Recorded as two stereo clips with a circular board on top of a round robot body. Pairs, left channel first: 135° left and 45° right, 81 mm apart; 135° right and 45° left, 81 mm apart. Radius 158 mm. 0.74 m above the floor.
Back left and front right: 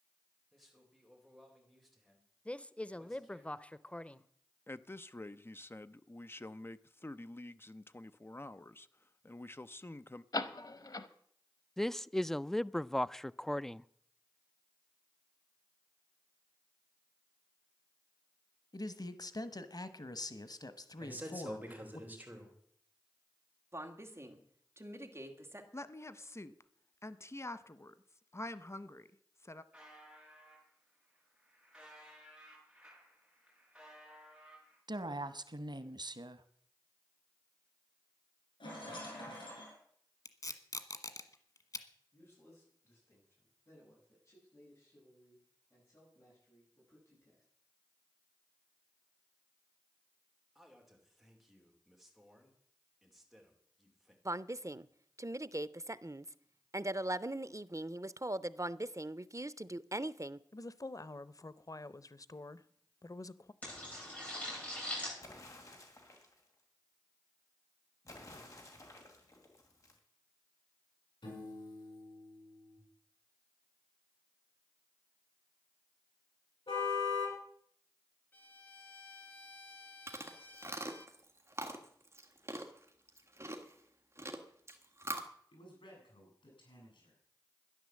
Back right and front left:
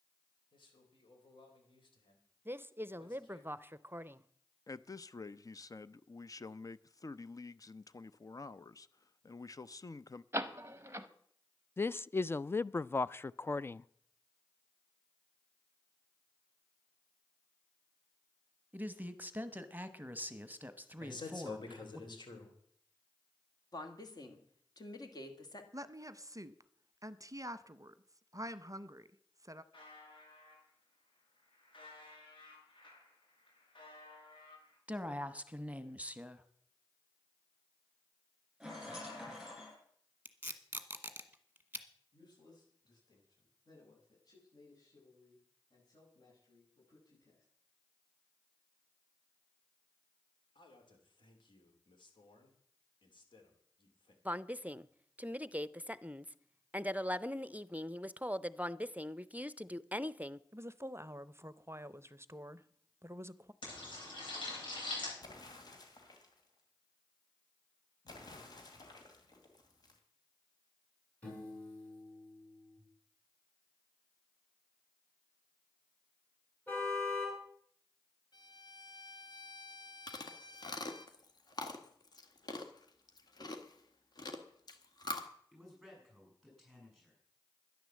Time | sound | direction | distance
0.5 | a man speaking | 135° right | 4.5 m
2.5 | a man speaking | 75° left | 0.8 m
4.7 | a man speaking | 170° right | 0.7 m
10.3 | a door slam | 105° left | 1.0 m
11.8 | a man speaking | 145° right | 0.5 m
18.7 | a man speaking | 110° left | 1.3 m
21.0 | a man speaking | 115° right | 3.5 m
23.7 | a woman speaking | 100° right | 2 m
25.7 | a woman speaking | 85° left | 0.9 m
29.7 | a buzzer | 125° right | 7 m
34.9 | a woman speaking | 30° right | 1.1 m
38.6 | a rattle | 130° left | 8 m
40.2 | tape being pulled | 110° left | 1.5 m
42.1 | a man speaking | 170° right | 7 m
43.6 | a man speaking | 175° right | 9 m
50.5 | a man speaking | 135° right | 3.5 m
54.2 | a woman speaking | 20° right | 0.7 m
60.5 | a woman speaking | 100° left | 0.7 m
63.6 | frying | 155° right | 10 m
65.2 | an explosion | 175° right | 2.5 m
71.2 | a piano | 150° left | 7.5 m
76.7 | a car horn | 150° left | 5 m
78.3 | a violin | 160° right | 1.8 m
80.1 | chewing | 100° right | 1.6 m
85.5 | a man speaking | 135° left | 8 m